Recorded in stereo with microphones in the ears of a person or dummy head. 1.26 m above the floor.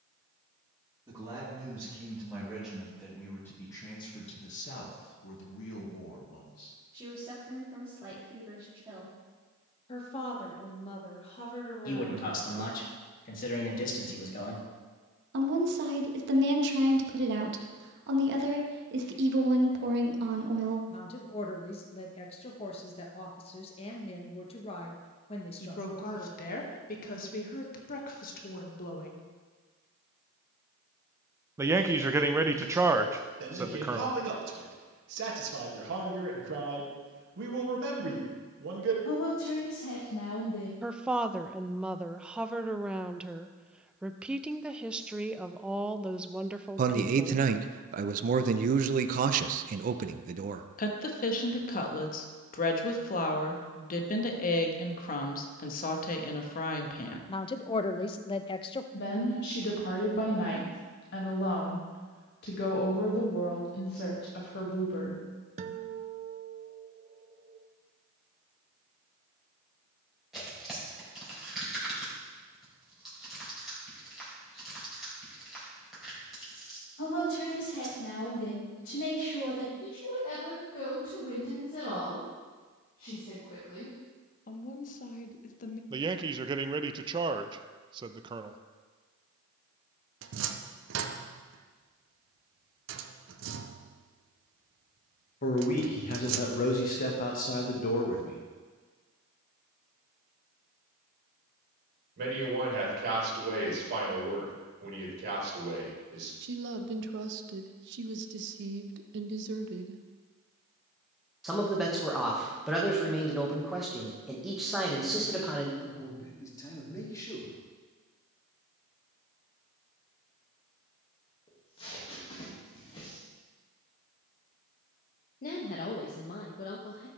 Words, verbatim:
The glad news came to my regiment that we were to be transferred to the South, where the real war was. She was suffering from a slight feverish chill. Her father and mother hovered He wouldn't around cost them her. much, considering the distance he was going. On one side is the man trying to put it out. On the other is the evil one pouring on oil. Mounted orderlies led extra horses that officers and men were to ride when they struck We broke forward. off there because we heard the breakfast horn blowing. The Yankees are getting ready to charge, Then said the the colonel. Comic Ultimate satisfied their hunger and cried, "We will remember you. One good..." Owen turned his head now and then. Her father and mother hovered around her, repeating the history of all those wonderful On the eighth people. night, I was more than usually cautious in opening the door. Cut the fish into cutlets, dredge with flour, dip into egg and crumbs, and saute in a frying pan. Mounted orderlies led extra. Then she departed by night, and alone, to go over the world in search of her bluebird. Owen turned his head now and then to make sure that if you would ever go to Winton's at all, she said quickly. On one side is the... The Yankees are getting ready to charge, said the colonel. For a week, he hasn't let Rosie step outside the door with me. Many a one hath cast away his final word, when he hath cast away his... She loved and trusted. She was deceived and deserted. Some of the bets were off, but others remained an open question, and each side insisted upon it. Upon this time, make sure. Nan had always in mind what Uncle Henry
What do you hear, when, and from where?
1.1 s a man speaking: 20° right (ahead or behind), 4 m; by 6.7 s 75° left (ahead or behind), 3 m
6.9 s a woman speaking: 20° right (ahead or behind), 3 m
9.9 s a woman speaking: 35° left (ahead or behind), 2.0 m
11.8 s a man speaking: 50° left (ahead or behind), 2.5 m
15.3 s a woman speaking: 65° right (ahead or behind), 1.5 m
20.9 s a woman speaking: 35° left (ahead or behind), 1.0 m
25.6 s a woman speaking: 50° left (ahead or behind), 1.7 m
31.6 s a man speaking: 15° right (ahead or behind), 0.6 m
33.4 s a man speaking: 70° right (ahead or behind), 2 m
39.0 s a woman speaking: 70° left (ahead or behind), 1.2 m
40.8 s a woman speaking: 5° right (ahead or behind), 0.5 m
46.8 s a man speaking: 45° right (ahead or behind), 0.6 m
50.8 s a woman speaking: 50° left (ahead or behind), 1.3 m
57.3 s a woman speaking: 30° left (ahead or behind), 0.6 m
58.9 s a woman speaking: 50° left (ahead or behind), 2 m
65.6 s a guitar: 40° right (ahead or behind), 0.7 m
70.3 s tearing paper: centre (ahead or behind), 4 m
77.0 s a woman speaking: 60° left (ahead or behind), 4.5 m
79.8 s a woman speaking: 35° left (ahead or behind), 3 m
84.5 s a woman speaking: 50° left (ahead or behind), 1.0 m
85.9 s a man speaking: 25° right (ahead or behind), 0.6 m
90.2 s a cupboard door: 65° right (ahead or behind), 0.7 m
95.4 s a man speaking: 40° left (ahead or behind), 1.4 m
102.2 s a man speaking: 60° right (ahead or behind), 4.5 m
106.4 s a woman speaking: 65° right (ahead or behind), 1.0 m
111.4 s a man speaking: centre (ahead or behind), 1.6 m
115.8 s a man speaking: 20° left (ahead or behind), 2.5 m
121.5 s tape being pulled: 25° left (ahead or behind), 2 m
125.4 s a woman speaking: 55° left (ahead or behind), 0.9 m